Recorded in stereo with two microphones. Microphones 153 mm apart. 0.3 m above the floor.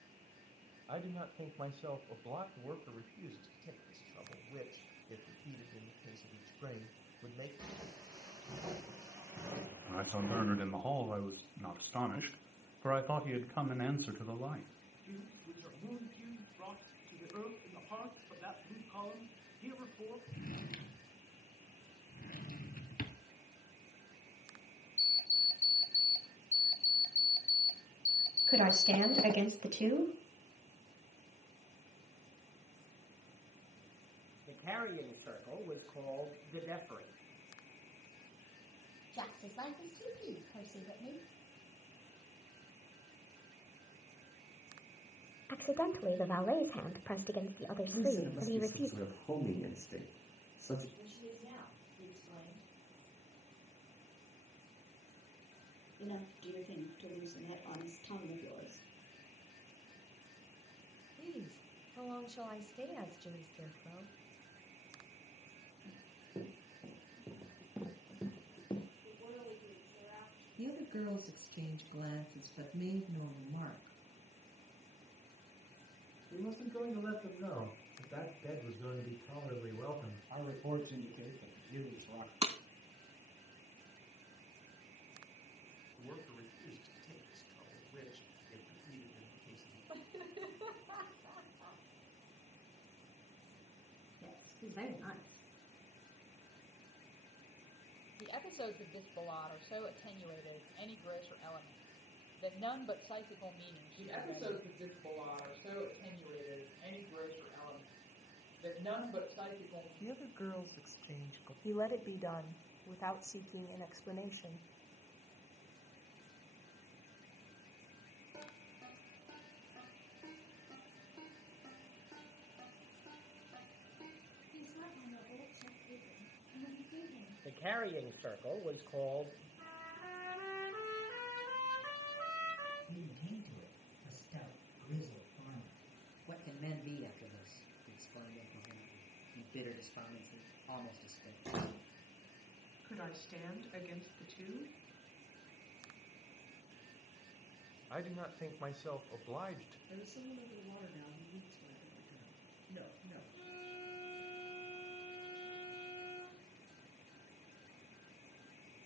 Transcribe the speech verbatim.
I do not think myself a blocked worker refuses to take this trouble, which, if repeated in the case of each grain, would make it. When I saw Bernard in the hall, I was not astonished, for I thought he had come in answer to the light. You, which are wound hewn, brought to the earth in the heart of that blue column, herefore. Could I stand against the two? The carrying circle was called the Defery. Just as likely to be, Percy Whitney. Accidentally, the valet's hand pressed against the other's sleeve, and he refused. Sort of homing instinct. Such. Here she is now, he explained. Enough, dear thing, to loosen that honest tongue of yours. Please, how long shall I stay as Jimmy Scarecrow? The other girls exchanged glances, but made no remark. We wasn't going to let them know that that bed was going to be tolerably welcome. Our reports indicate that the view is rocky. The worker refused to take this trouble, which, if repeated in the case of... Yes, it's very nice. The episodes of this ballade are so attenuated of any grosser element that none but psychical meaning should The episodes of this ballade are so attenuated of any grosser element that none but psychical... The other girls exchanged... He let it be done, without seeking an explanation. The carrying circle was called... He came to it, a stout, grizzled farmer. What can men be after this? He exclaimed incoherently, in bitter despondency, almost despair. Could I stand against the two? I do not think myself obliged. There is someone over the water now who looks like a return. No, no.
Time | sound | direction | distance
0.9 | a man speaking | 35° right (ahead or behind) | 1.3 m
2.6 | a man speaking | 25° right (ahead or behind) | 1.3 m
7.6 | footsteps | 30° right (ahead or behind) | 6 m
9.9 | a man speaking | 10° right (ahead or behind) | 1.5 m
15.1 | a man speaking | 10° right (ahead or behind) | 3.5 m
20.3 | a drawer | 65° left (ahead or behind) | 1.1 m
25.0 | an alarm clock | 55° right (ahead or behind) | 0.8 m
28.5 | a woman speaking | 50° right (ahead or behind) | 1.8 m
34.5 | a man speaking | 15° right (ahead or behind) | 2.5 m
39.1 | a woman speaking | 25° left (ahead or behind) | 1.9 m
45.5 | a woman speaking | 10° left (ahead or behind) | 1.0 m
47.9 | a man speaking | 15° left (ahead or behind) | 4 m
51.0 | a man speaking | 35° right (ahead or behind) | 8 m
56.0 | a woman speaking | 45° left (ahead or behind) | 4 m
61.2 | a woman speaking | centre (ahead or behind) | 1.4 m
65.8 | running footsteps | 30° right (ahead or behind) | 5 m
69.0 | a woman speaking | 45° right (ahead or behind) | 6 m
70.6 | a woman speaking | 65° right (ahead or behind) | 3 m
76.3 | a man speaking | centre (ahead or behind) | 4.5 m
80.3 | a man speaking | 50° right (ahead or behind) | 2 m
82.4 | breaking glass | 40° right (ahead or behind) | 1.0 m
86.0 | a man speaking | 5° left (ahead or behind) | 5 m
89.9 | laughter | 30° right (ahead or behind) | 1.7 m
94.2 | a woman speaking | 5° left (ahead or behind) | 4 m
98.2 | a woman speaking | 30° left (ahead or behind) | 1.1 m
104.0 | a woman speaking | 40° right (ahead or behind) | 9.5 m
110.0 | a woman speaking | 15° left (ahead or behind) | 1.1 m
111.6 | a woman speaking | 20° left (ahead or behind) | 0.9 m
118.3 | a ringtone | 25° right (ahead or behind) | 9 m
124.5 | a woman speaking | 70° left (ahead or behind) | 4 m
127.5 | a man speaking | 10° right (ahead or behind) | 0.9 m
129.6 | a trumpet | 20° right (ahead or behind) | 9.5 m
132.9 | a man speaking | 75° left (ahead or behind) | 6.5 m
136.3 | a man speaking | 60° left (ahead or behind) | 2.5 m
141.4 | a door slam | 40° right (ahead or behind) | 7.5 m
142.8 | a woman speaking | 10° left (ahead or behind) | 5 m
147.9 | a man speaking | centre (ahead or behind) | 1.1 m
149.9 | a woman speaking | 75° right (ahead or behind) | 3.5 m
153.3 | a violin | 35° left (ahead or behind) | 2.0 m